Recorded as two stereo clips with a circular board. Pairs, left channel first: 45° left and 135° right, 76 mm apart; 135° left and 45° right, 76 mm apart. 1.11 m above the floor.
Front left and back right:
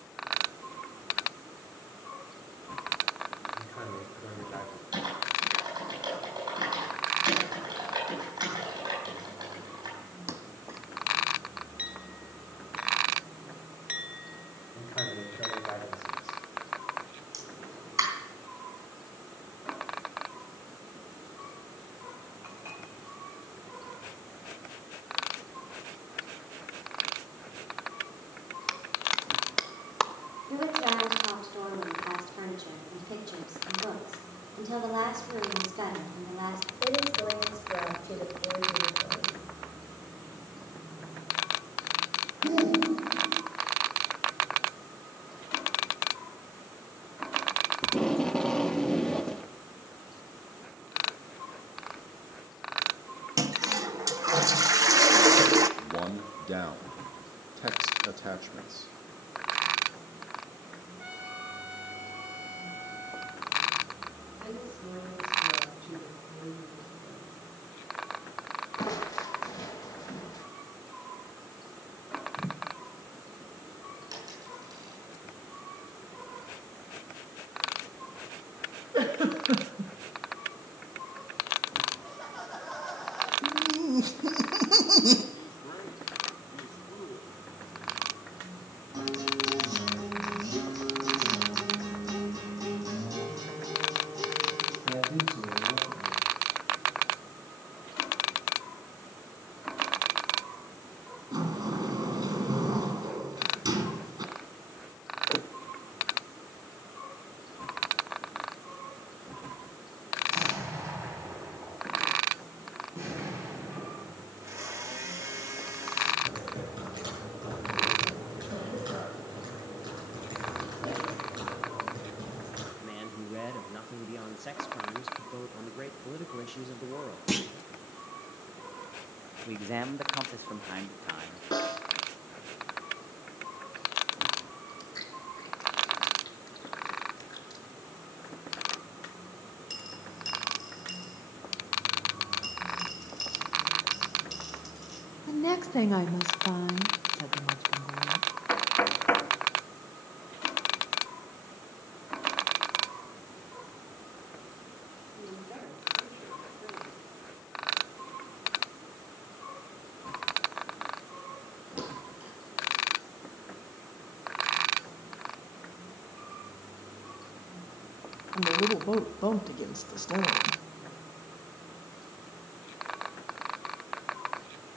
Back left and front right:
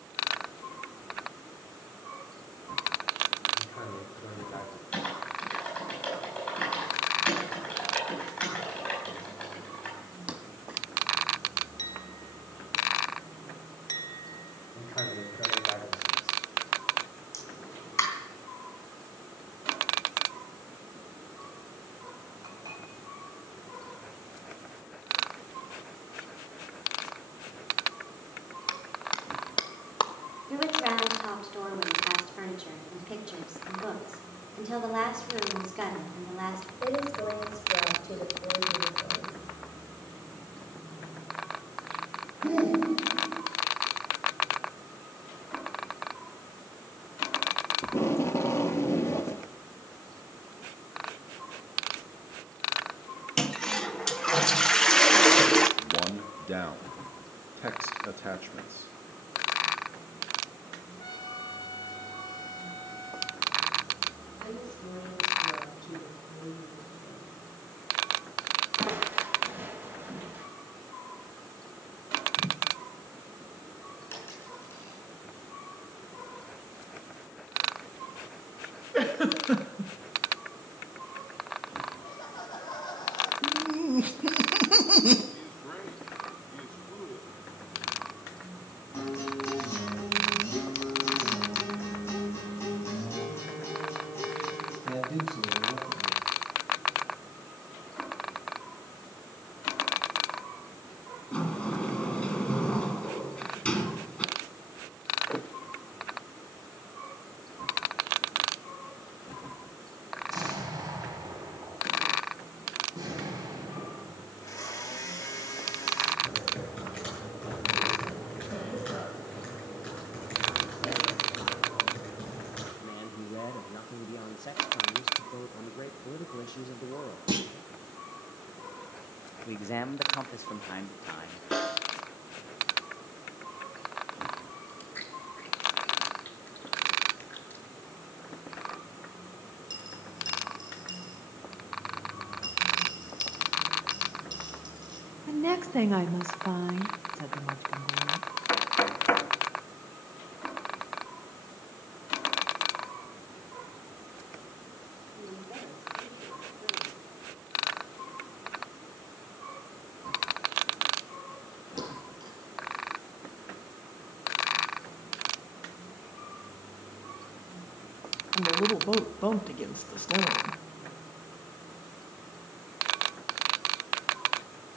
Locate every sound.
3.5 s a man speaking: 105° left, 3 m
4.9 s typing on a keyboard: 150° right, 5.5 m
10.3 s a thud: 110° right, 1.3 m
11.8 s a clink: 155° left, 1.2 m
14.8 s a man speaking: 90° left, 4 m
17.3 s a pop: 175° right, 3.5 m
22.4 s dishes clattering: 80° right, 4.5 m
28.7 s a clap: 130° left, 0.8 m
30.5 s a woman speaking: 125° right, 3.5 m
36.8 s a woman speaking: 95° left, 4 m
42.4 s a shout: 115° right, 1.5 m
47.8 s tape being pulled: 120° left, 0.6 m
53.4 s a toilet flushing: 145° right, 0.7 m
55.8 s a man speaking: 100° right, 1.1 m
61.0 s a trumpet: 155° left, 3 m
64.4 s a woman speaking: 160° left, 6.5 m
68.8 s crushing: 15° left, 1.5 m
72.4 s a thud: 105° left, 1.9 m
74.1 s a dropped coin: 165° right, 6.5 m
78.9 s a giggle: 135° right, 1.7 m
82.0 s laughter: 130° left, 0.8 m
83.4 s laughter: 110° right, 1.5 m
85.3 s a man speaking: 60° left, 2.5 m
88.9 s a guitar: 170° right, 8 m
94.8 s a man speaking: 130° right, 7.5 m
101.3 s a sliding door: 150° right, 2.5 m
105.3 s a thud: 80° left, 0.9 m
110.3 s an explosion: 80° right, 5.5 m
114.4 s a blender: 175° left, 1.4 m
116.2 s typing on a keyboard: 150° right, 9.5 m
122.8 s a man speaking: 135° left, 0.8 m
127.3 s a clunk: 45° right, 1.3 m
129.4 s a man speaking: 175° left, 0.5 m
131.5 s a snare drum: 55° left, 2.5 m
134.7 s chewing: 70° left, 1.6 m
139.7 s a dropped coin: 50° right, 6 m
145.3 s a woman speaking: 10° left, 0.9 m
148.5 s knocking: 90° left, 0.5 m
155.2 s a woman speaking: 85° right, 2 m
161.8 s a thud: 65° right, 4 m
168.3 s a woman speaking: 65° left, 1.1 m